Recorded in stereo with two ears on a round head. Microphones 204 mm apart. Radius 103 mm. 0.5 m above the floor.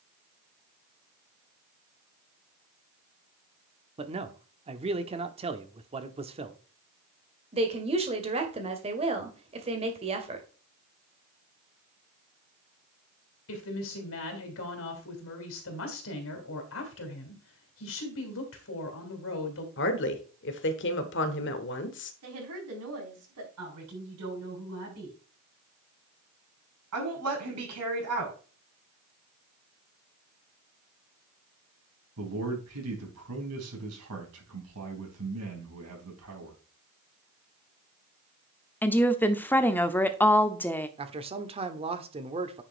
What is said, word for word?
But no, I really cannot tell you with what it was filled. They can usually direct them as they will, if they make the effort. If the missing man had gone off with Maurice the Mustanger, or after him, he should be looked for on the road. The... Hardly, if they came upon him at once. They had heard the noise, but I reckon you don't know who I be. I won't let him be carried out. The Lord pity the proneness of his heart to comply with the men who have the power. And you have been fretting over it all day. After some time lost in word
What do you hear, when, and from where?
4.0 s a man speaking: 25° right (ahead or behind), 0.9 m
7.5 s a woman speaking: 25° right (ahead or behind), 1.9 m
13.5 s a woman speaking: 70° left (ahead or behind), 2.5 m
19.8 s a woman speaking: 50° left (ahead or behind), 1.4 m
22.2 s a woman speaking: 70° right (ahead or behind), 4 m
23.6 s a woman speaking: 80° right, 6.5 m
26.9 s a woman speaking: 80° right, 6 m
32.2 s a man speaking: 75° right (ahead or behind), 4 m
38.8 s a woman speaking: 10° left (ahead or behind), 0.9 m
41.0 s a man speaking: 25° right (ahead or behind), 1.0 m